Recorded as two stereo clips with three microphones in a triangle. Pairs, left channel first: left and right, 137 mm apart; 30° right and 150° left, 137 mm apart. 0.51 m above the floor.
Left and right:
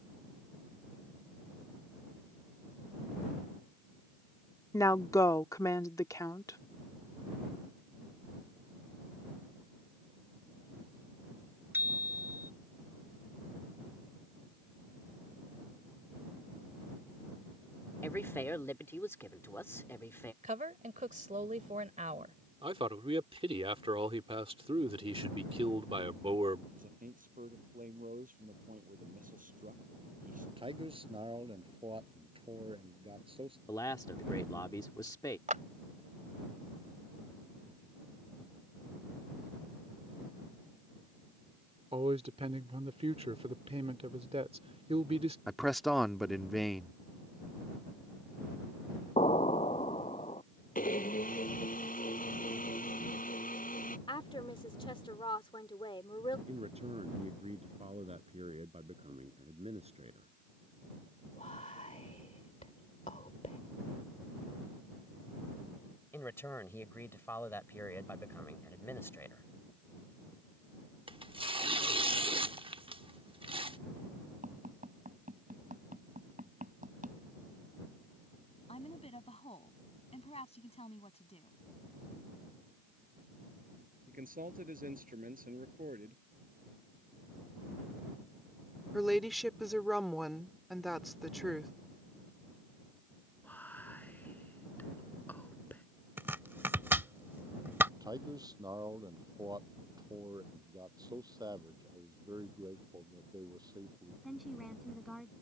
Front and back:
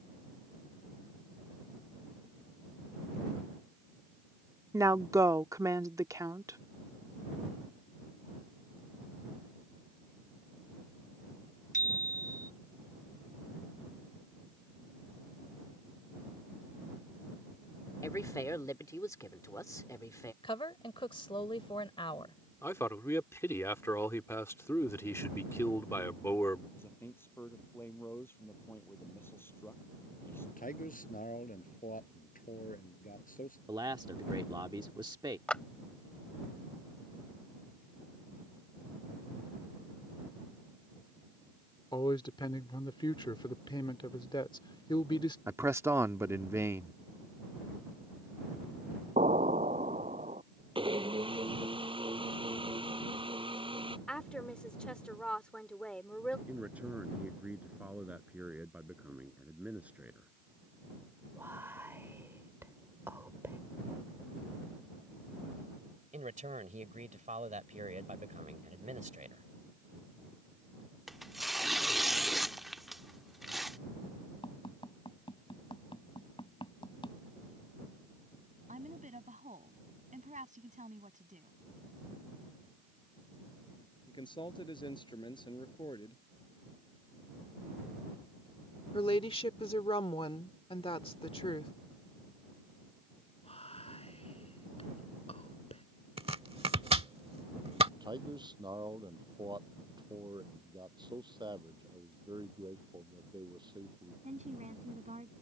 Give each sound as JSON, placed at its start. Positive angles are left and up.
{"t": 4.7, "sound": "a woman speaking", "azimuth_deg": 120}
{"t": 11.7, "sound": "a bicycle bell", "azimuth_deg": -15}
{"t": 18.0, "sound": "a man speaking", "azimuth_deg": 25}
{"t": 20.4, "sound": "a woman speaking", "azimuth_deg": -80}
{"t": 22.6, "sound": "a man speaking", "azimuth_deg": -90}
{"t": 26.7, "sound": "a man speaking", "azimuth_deg": -105}
{"t": 30.6, "sound": "a man speaking", "azimuth_deg": -40}
{"t": 33.7, "sound": "a man speaking", "azimuth_deg": 130}
{"t": 35.5, "sound": "a clap", "azimuth_deg": -115}
{"t": 41.9, "sound": "a man speaking", "azimuth_deg": -75}
{"t": 45.5, "sound": "a man speaking", "azimuth_deg": 180}
{"t": 49.2, "sound": "an explosion", "azimuth_deg": 125}
{"t": 50.8, "sound": "a blender", "azimuth_deg": 100}
{"t": 54.1, "sound": "a woman speaking", "azimuth_deg": 50}
{"t": 56.5, "sound": "a man speaking", "azimuth_deg": -130}
{"t": 61.3, "sound": "whispering", "azimuth_deg": 80}
{"t": 66.1, "sound": "a man speaking", "azimuth_deg": 160}
{"t": 71.1, "sound": "tearing paper", "azimuth_deg": -120}
{"t": 74.4, "sound": "tapping", "azimuth_deg": -85}
{"t": 78.7, "sound": "a woman speaking", "azimuth_deg": 130}
{"t": 84.1, "sound": "a man speaking", "azimuth_deg": -85}
{"t": 88.9, "sound": "a woman speaking", "azimuth_deg": 0}
{"t": 93.4, "sound": "whispering", "azimuth_deg": 10}
{"t": 96.2, "sound": "chopping", "azimuth_deg": -165}
{"t": 98.0, "sound": "a man speaking", "azimuth_deg": -150}
{"t": 104.2, "sound": "a woman speaking", "azimuth_deg": 180}